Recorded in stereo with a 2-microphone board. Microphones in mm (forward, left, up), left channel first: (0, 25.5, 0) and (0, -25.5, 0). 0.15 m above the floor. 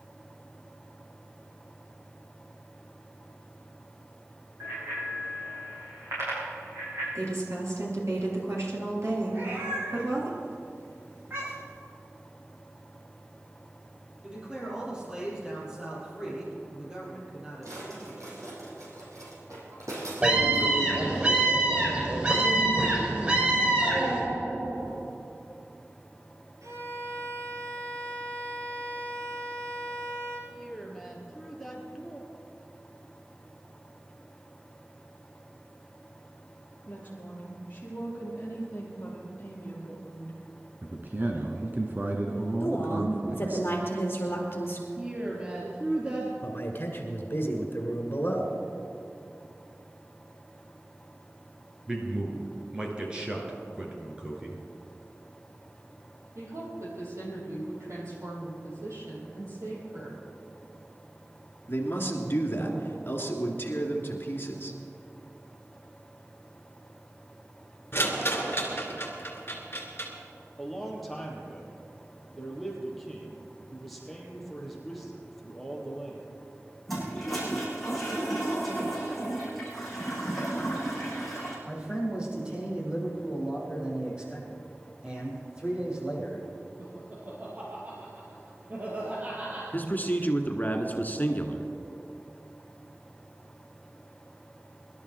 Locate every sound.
4.6 s a bicycle bell: 65° right (ahead or behind), 6.5 m
7.2 s a woman speaking: 65° right (ahead or behind), 4 m
9.3 s a cat meowing: 45° right (ahead or behind), 6 m
14.2 s a man speaking: 15° right (ahead or behind), 5 m
17.6 s a drawer: 80° right, 4 m
20.2 s a scream: 35° right (ahead or behind), 6.5 m
26.6 s a violin: 70° right (ahead or behind), 1.8 m
30.5 s a woman speaking: 5° left (ahead or behind), 3 m
36.9 s a woman speaking: 35° left (ahead or behind), 4.5 m
40.8 s a man speaking: 35° right (ahead or behind), 1.4 m
42.6 s a woman speaking: 45° left (ahead or behind), 4 m
45.0 s a woman speaking: 25° right (ahead or behind), 2.5 m
46.4 s a man speaking: 40° left (ahead or behind), 2 m
51.9 s a man speaking: 15° right (ahead or behind), 2.5 m
56.4 s a woman speaking: 70° right (ahead or behind), 5.5 m
61.7 s a man speaking: 40° left (ahead or behind), 2.5 m
67.9 s a rattle: 45° left (ahead or behind), 2.5 m
70.6 s a man speaking: 5° left (ahead or behind), 3.5 m
76.9 s a toilet flushing: 5° left (ahead or behind), 6.5 m
81.7 s a man speaking: 20° right (ahead or behind), 5 m
86.8 s laughter: 30° right (ahead or behind), 3 m
89.7 s a man speaking: 35° left (ahead or behind), 1.4 m